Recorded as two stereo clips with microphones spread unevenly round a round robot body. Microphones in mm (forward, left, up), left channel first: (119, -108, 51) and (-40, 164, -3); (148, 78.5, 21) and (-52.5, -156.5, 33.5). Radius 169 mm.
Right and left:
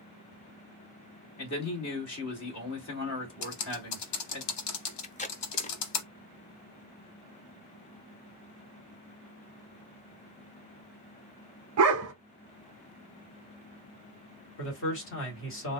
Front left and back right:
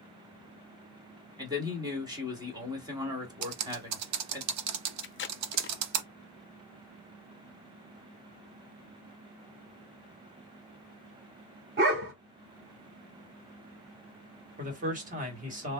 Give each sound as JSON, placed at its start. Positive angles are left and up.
{"t": 1.4, "sound": "a man speaking", "azimuth_deg": -55, "distance_m": 1.6}
{"t": 3.4, "sound": "typing on a keyboard", "azimuth_deg": -95, "distance_m": 0.7}
{"t": 5.0, "sound": "tape being pulled", "azimuth_deg": 10, "distance_m": 0.7}
{"t": 11.8, "sound": "a dog barking", "azimuth_deg": 170, "distance_m": 0.8}
{"t": 14.6, "sound": "a man speaking", "azimuth_deg": -85, "distance_m": 1.6}